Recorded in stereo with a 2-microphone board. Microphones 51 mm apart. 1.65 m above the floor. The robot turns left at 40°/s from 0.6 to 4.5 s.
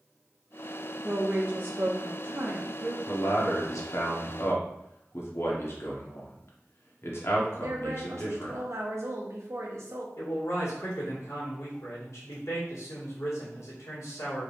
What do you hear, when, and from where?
1.0 s a woman speaking: 20° right, 1.2 m; by 3.0 s 100° right, 1.2 m
3.1 s a man speaking: 65° left (ahead or behind), 1.1 m; by 8.6 s 55° left (ahead or behind), 1.1 m
7.6 s a woman speaking: 65° right (ahead or behind), 1.0 m
10.2 s a man speaking: 80° left, 2 m